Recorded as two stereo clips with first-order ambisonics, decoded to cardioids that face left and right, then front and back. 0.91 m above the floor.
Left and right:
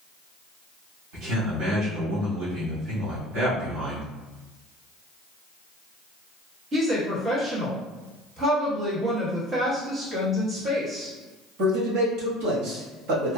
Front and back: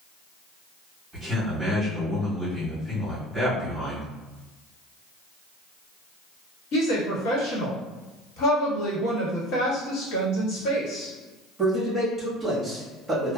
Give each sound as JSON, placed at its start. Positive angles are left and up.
{"t": 1.1, "sound": "a man speaking", "azimuth_deg": -90, "distance_m": 1.9}
{"t": 6.7, "sound": "a woman speaking", "azimuth_deg": -25, "distance_m": 1.4}
{"t": 11.6, "sound": "a man speaking", "azimuth_deg": -95, "distance_m": 1.4}